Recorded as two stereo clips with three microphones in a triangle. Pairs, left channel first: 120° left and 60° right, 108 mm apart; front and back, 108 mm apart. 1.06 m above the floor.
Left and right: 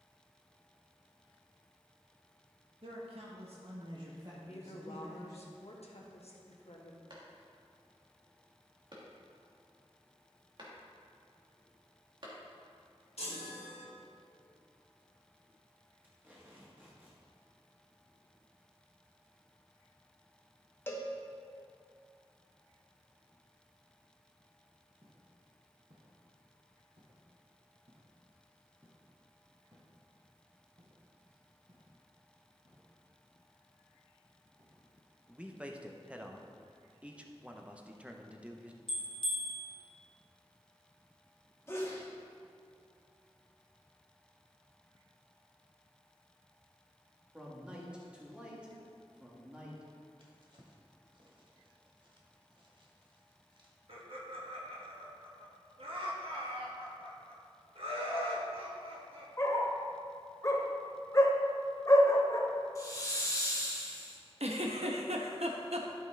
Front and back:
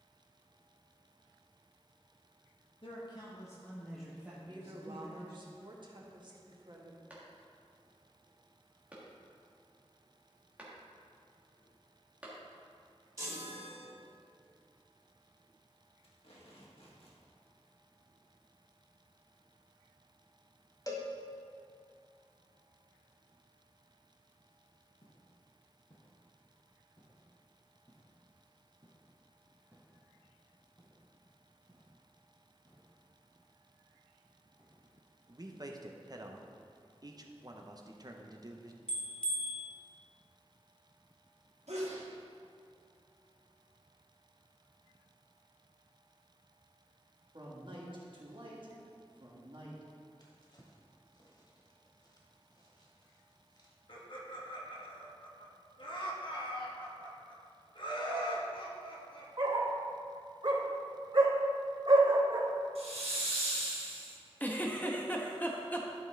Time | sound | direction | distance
2.8 | a man speaking | 35° right | 1.6 m
4.4 | a woman speaking | 135° left | 1.4 m
7.1 | a clap | 105° right | 1.7 m
13.2 | a chime | 120° left | 2.0 m
16.0 | tape being pulled | 15° left | 1.8 m
20.9 | a cowbell | 55° left | 1.0 m
25.0 | footsteps | 25° right | 3 m
28.8 | footsteps | 130° right | 2.5 m
35.3 | a man speaking | 135° right | 0.8 m
38.9 | a bell | 80° left | 1.3 m
41.7 | a sneeze | 175° right | 1.8 m
47.3 | a man speaking | 140° right | 1.8 m
50.2 | a drawer | 40° right | 1.3 m
53.9 | laughter | 35° right | 1.8 m
59.4 | a dog barking | 170° left | 1.0 m
62.8 | a hiss | straight behind | 2 m
64.4 | a giggle | 75° right | 0.8 m